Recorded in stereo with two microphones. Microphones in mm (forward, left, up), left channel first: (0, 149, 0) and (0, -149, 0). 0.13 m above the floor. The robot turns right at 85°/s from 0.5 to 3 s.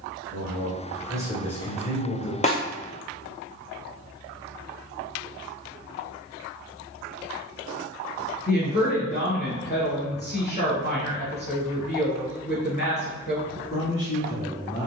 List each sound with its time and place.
0.3 s a man speaking: 75° right, 1.3 m; by 2.3 s 80° left, 1.3 m
2.4 s a snare drum: 25° left (ahead or behind), 0.5 m; by 2.6 s 10° left (ahead or behind), 0.5 m
8.5 s a woman speaking: 35° left (ahead or behind), 1.8 m
13.5 s a man speaking: 30° left (ahead or behind), 1.6 m